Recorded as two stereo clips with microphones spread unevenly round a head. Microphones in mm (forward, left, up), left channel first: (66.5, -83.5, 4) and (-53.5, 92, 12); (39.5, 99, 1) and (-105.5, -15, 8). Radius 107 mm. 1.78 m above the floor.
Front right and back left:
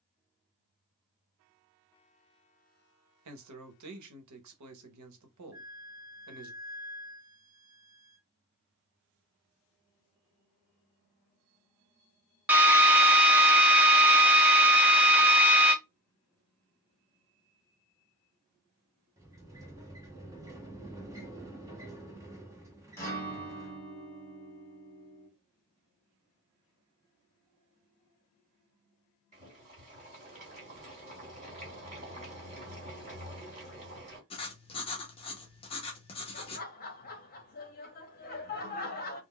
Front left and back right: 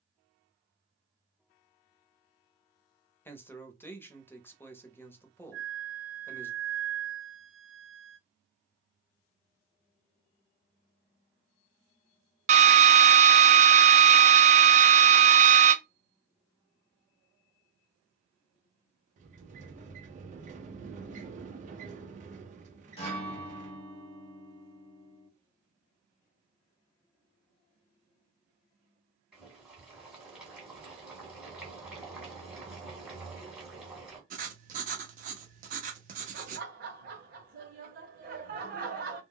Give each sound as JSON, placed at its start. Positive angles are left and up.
{"t": 3.2, "sound": "a man speaking", "azimuth_deg": 120, "distance_m": 0.8}
{"t": 5.5, "sound": "a flute", "azimuth_deg": -155, "distance_m": 0.6}
{"t": 12.5, "sound": "a drill", "azimuth_deg": -160, "distance_m": 0.5}
{"t": 19.2, "sound": "a sliding door", "azimuth_deg": -165, "distance_m": 0.6}
{"t": 23.0, "sound": "a guitar", "azimuth_deg": 15, "distance_m": 1.3}
{"t": 29.3, "sound": "boiling", "azimuth_deg": 140, "distance_m": 1.8}
{"t": 34.3, "sound": "writing", "azimuth_deg": -115, "distance_m": 0.6}
{"t": 36.3, "sound": "laughter", "azimuth_deg": -100, "distance_m": 0.8}